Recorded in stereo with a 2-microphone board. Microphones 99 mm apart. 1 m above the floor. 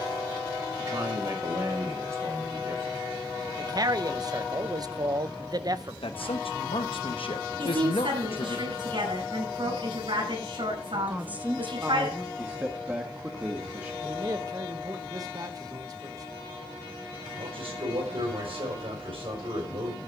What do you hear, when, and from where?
0.8 s a man speaking: 65° right (ahead or behind), 1.8 m
3.6 s a man speaking: 45° right (ahead or behind), 0.6 m
6.0 s a man speaking: 75° left (ahead or behind), 0.8 m
7.6 s a woman speaking: 65° right (ahead or behind), 8.5 m
11.1 s a woman speaking: 20° right (ahead or behind), 1.1 m
12.4 s a man speaking: 20° right (ahead or behind), 1.5 m
14.0 s a man speaking: 40° right (ahead or behind), 1.2 m
17.4 s a man speaking: 85° right, 5.5 m